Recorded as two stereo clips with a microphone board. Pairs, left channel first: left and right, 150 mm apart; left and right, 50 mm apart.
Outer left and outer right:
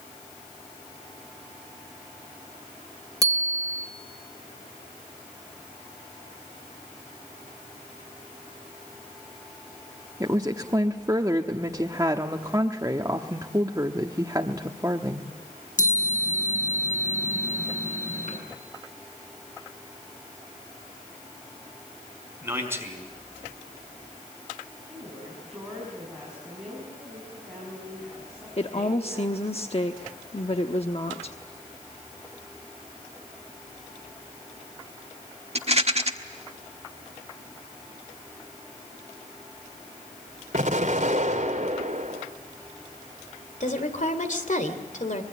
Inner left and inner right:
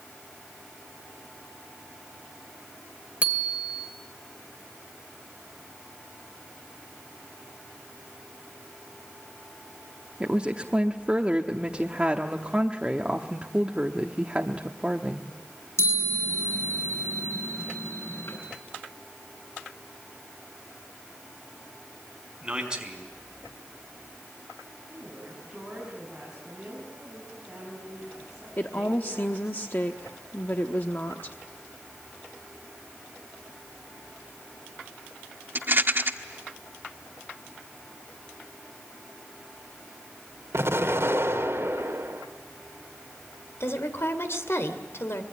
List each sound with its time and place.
3.2 s a bicycle bell: 25° right (ahead or behind), 2 m
10.2 s a woman speaking: 25° right (ahead or behind), 1.0 m
15.8 s a chime: 65° left (ahead or behind), 8 m
22.4 s a man speaking: 15° right (ahead or behind), 4.5 m
24.9 s a woman speaking: 5° right (ahead or behind), 6.5 m
28.6 s a woman speaking: 45° left (ahead or behind), 0.9 m
35.5 s a rattle: 50° right (ahead or behind), 1.3 m
40.5 s an explosion: 60° right (ahead or behind), 2.5 m
43.6 s a woman speaking: 60° left (ahead or behind), 2.5 m